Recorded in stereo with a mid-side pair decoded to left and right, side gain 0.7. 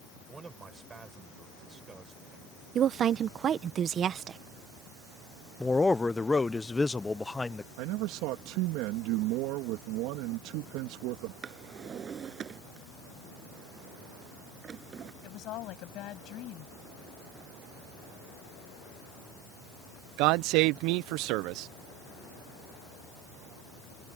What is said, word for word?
One of my spasms of disgust. You will find him quite enthusiastic. Moreover, the road is visible behind the... I never saw two men do more with one and two pence worth of... It was all like a bad dream. God saved me for service.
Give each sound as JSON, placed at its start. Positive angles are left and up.
{"t": 0.3, "sound": "a man speaking", "azimuth_deg": -20}
{"t": 2.8, "sound": "a woman speaking", "azimuth_deg": -40}
{"t": 5.6, "sound": "a man speaking", "azimuth_deg": 10}
{"t": 7.8, "sound": "a man speaking", "azimuth_deg": -65}
{"t": 11.4, "sound": "a drawer", "azimuth_deg": -35}
{"t": 15.2, "sound": "a woman speaking", "azimuth_deg": 55}
{"t": 20.2, "sound": "a man speaking", "azimuth_deg": -65}